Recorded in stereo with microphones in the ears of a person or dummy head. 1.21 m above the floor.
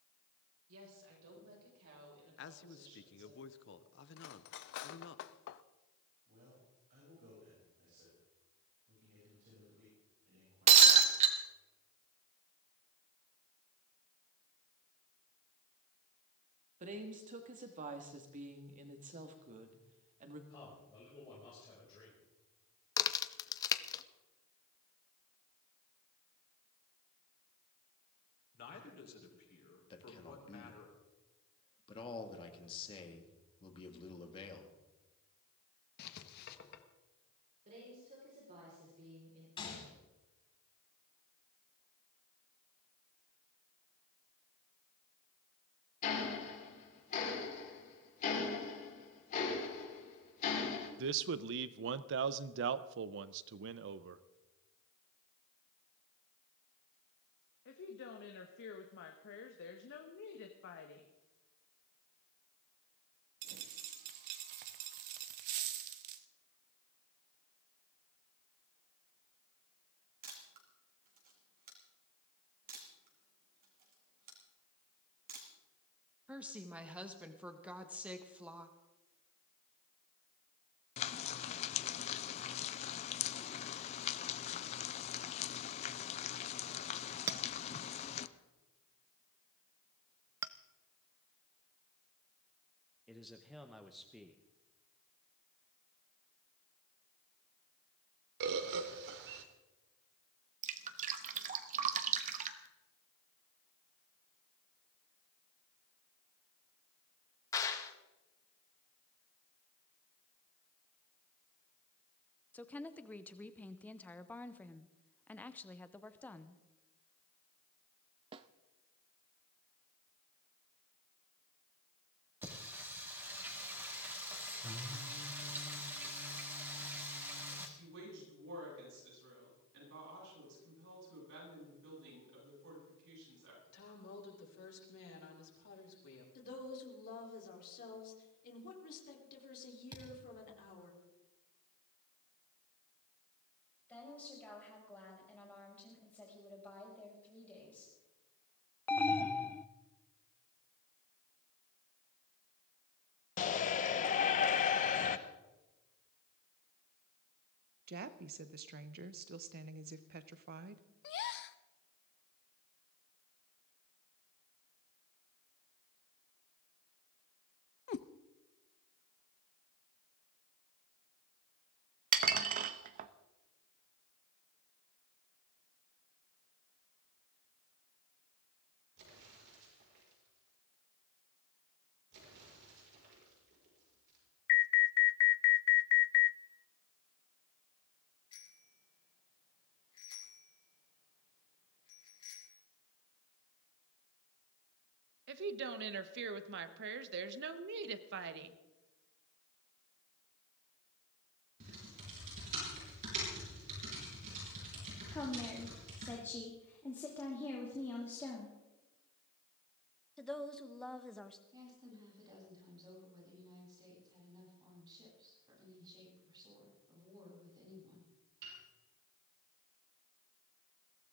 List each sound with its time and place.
0.7 s a woman speaking: 75° right (ahead or behind), 5 m; by 3.4 s 65° right (ahead or behind), 6.5 m
2.4 s a man speaking: 55° left (ahead or behind), 0.9 m
4.2 s cutlery clinking: 60° left (ahead or behind), 0.7 m
6.3 s a man speaking: 55° right (ahead or behind), 8 m
10.7 s breaking glass: 35° right (ahead or behind), 1.3 m
16.8 s a woman speaking: 40° right (ahead or behind), 1.8 m
20.5 s a man speaking: 30° left (ahead or behind), 6.5 m
23.0 s a crack: 20° left (ahead or behind), 0.8 m
28.5 s a man speaking: 50° left (ahead or behind), 4 m
29.9 s a man speaking: 30° left (ahead or behind), 2 m
36.0 s writing: 55° left (ahead or behind), 1.5 m
37.6 s a woman speaking: 45° right (ahead or behind), 5 m
39.6 s a gunshot: 30° left (ahead or behind), 4.5 m
46.0 s ticking: 45° left (ahead or behind), 4.5 m
51.0 s a man speaking: 65° right (ahead or behind), 0.6 m
57.6 s a woman speaking: 65° left (ahead or behind), 1.3 m
63.4 s a dropped coin: 40° right (ahead or behind), 0.6 m
70.2 s a camera shutter: 45° right (ahead or behind), 2.5 m
76.3 s a woman speaking: 10° right (ahead or behind), 1.2 m
81.0 s frying: 30° left (ahead or behind), 0.7 m
87.3 s a clink: 15° right (ahead or behind), 0.6 m
93.1 s a man speaking: centre (ahead or behind), 0.8 m
98.4 s a bird: 60° right (ahead or behind), 1.5 m
100.6 s dripping: 40° right (ahead or behind), 1.2 m
107.5 s a clap: 20° left (ahead or behind), 1.4 m
112.5 s a woman speaking: 10° left (ahead or behind), 0.8 m
118.3 s a snare drum: 30° right (ahead or behind), 0.6 m
122.4 s singing: 15° right (ahead or behind), 2 m
127.8 s a woman speaking: 70° right (ahead or behind), 10 m
133.7 s a woman speaking: 75° left (ahead or behind), 6.5 m
136.3 s a woman speaking: 50° left (ahead or behind), 4 m
139.9 s a thud: 20° right (ahead or behind), 2.5 m
143.9 s a woman speaking: 10° left (ahead or behind), 6 m
148.9 s an alarm: 10° left (ahead or behind), 0.6 m
153.4 s a shout: 40° left (ahead or behind), 1.1 m
157.9 s a woman speaking: 50° right (ahead or behind), 0.9 m
161.0 s a gasp: 60° left (ahead or behind), 0.8 m
167.9 s a cat meowing: 40° left (ahead or behind), 0.5 m
172.1 s dishes clattering: 45° right (ahead or behind), 0.8 m
179.0 s an explosion: 60° right (ahead or behind), 5.5 m
184.5 s an alarm: 70° left (ahead or behind), 0.5 m
188.3 s a bicycle bell: 30° left (ahead or behind), 5 m
195.3 s a woman speaking: 60° right (ahead or behind), 1.0 m
201.6 s typing on a keyboard: 40° right (ahead or behind), 7.5 m
205.1 s a woman speaking: 15° left (ahead or behind), 2.5 m
210.2 s a woman speaking: 5° left (ahead or behind), 1.3 m
211.5 s a woman speaking: 25° right (ahead or behind), 9 m
218.4 s a piano: 60° right (ahead or behind), 6.5 m